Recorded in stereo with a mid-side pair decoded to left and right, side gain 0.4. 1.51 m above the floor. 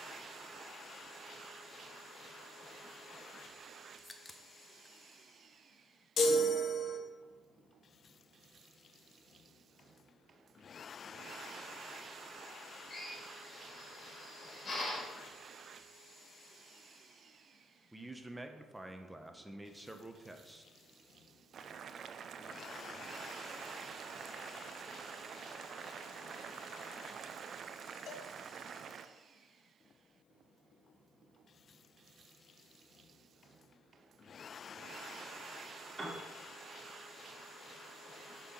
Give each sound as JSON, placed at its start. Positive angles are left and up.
{"t": 4.0, "sound": "a crack", "azimuth_deg": 25, "distance_m": 0.8}
{"t": 6.2, "sound": "a chime", "azimuth_deg": 65, "distance_m": 1.2}
{"t": 12.9, "sound": "a drill", "azimuth_deg": 50, "distance_m": 3.0}
{"t": 17.9, "sound": "a man speaking", "azimuth_deg": -5, "distance_m": 1.0}
{"t": 21.5, "sound": "boiling", "azimuth_deg": -60, "distance_m": 0.5}
{"t": 28.1, "sound": "a cowbell", "azimuth_deg": 65, "distance_m": 0.7}
{"t": 36.0, "sound": "a piano", "azimuth_deg": -15, "distance_m": 2.5}